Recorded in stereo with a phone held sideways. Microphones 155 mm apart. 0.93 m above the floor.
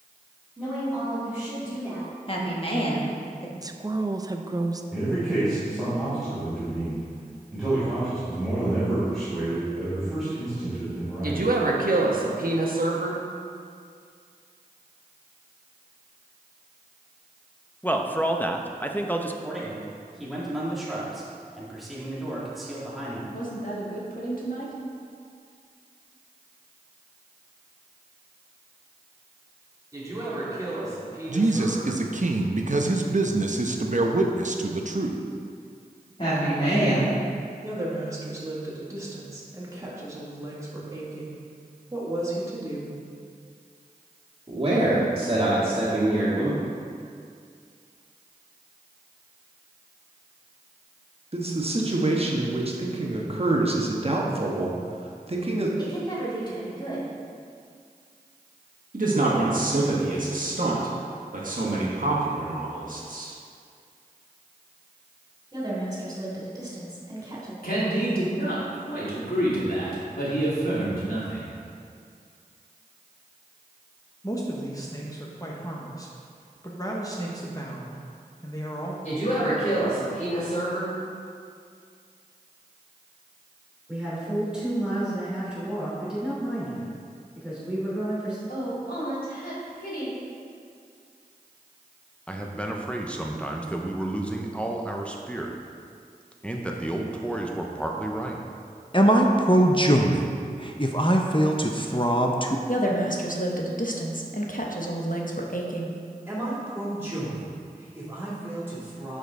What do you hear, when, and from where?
0.6 s a woman speaking: 5° right (ahead or behind), 2.5 m
2.3 s a woman speaking: 35° left (ahead or behind), 1.4 m
3.6 s a woman speaking: 25° right (ahead or behind), 0.5 m
4.9 s a man speaking: centre (ahead or behind), 3 m
11.2 s a woman speaking: 65° right (ahead or behind), 1.2 m
17.8 s a man speaking: 10° left (ahead or behind), 0.6 m
19.4 s a man speaking: centre (ahead or behind), 1.9 m
23.3 s a woman speaking: 60° left (ahead or behind), 1.9 m
29.9 s a woman speaking: 20° right (ahead or behind), 2.5 m
31.3 s a man speaking: 55° right (ahead or behind), 0.7 m
36.2 s a woman speaking: 40° left (ahead or behind), 2.5 m
37.6 s a woman speaking: 20° right (ahead or behind), 2.0 m
44.5 s a man speaking: 40° right (ahead or behind), 1.8 m
51.3 s a man speaking: 40° right (ahead or behind), 1.1 m
55.8 s a woman speaking: 30° left (ahead or behind), 2.5 m
58.9 s a man speaking: 60° right (ahead or behind), 1.5 m
65.5 s a woman speaking: 25° right (ahead or behind), 2.5 m
67.6 s a man speaking: 70° left (ahead or behind), 2.5 m
74.2 s a man speaking: 20° left (ahead or behind), 0.9 m
79.0 s a woman speaking: 50° left (ahead or behind), 3 m
83.9 s a woman speaking: 5° right (ahead or behind), 3.5 m
88.5 s a woman speaking: 75° left (ahead or behind), 3 m
92.3 s a man speaking: 10° left (ahead or behind), 0.7 m
98.9 s a man speaking: 35° left (ahead or behind), 0.6 m
102.7 s a woman speaking: 60° left (ahead or behind), 1.0 m
106.3 s a man speaking: 15° right (ahead or behind), 2.5 m